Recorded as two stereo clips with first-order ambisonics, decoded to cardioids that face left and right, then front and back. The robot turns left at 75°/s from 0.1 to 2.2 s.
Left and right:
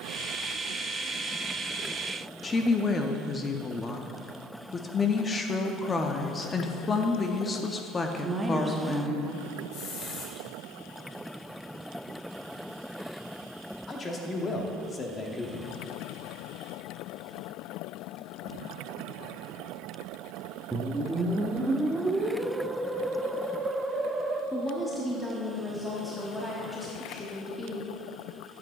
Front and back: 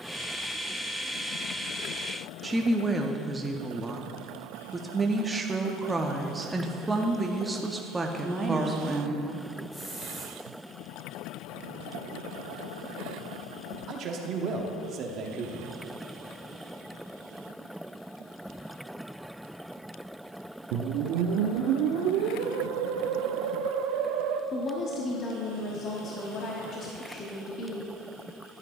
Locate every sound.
2.4 s a woman speaking: 115° left, 0.5 m
8.2 s a woman speaking: 130° right, 0.8 m
9.7 s a hiss: 80° left, 2 m
13.9 s a man speaking: 150° left, 1.1 m
20.7 s a whoosh: 165° right, 0.6 m
24.5 s a woman speaking: 5° left, 1.1 m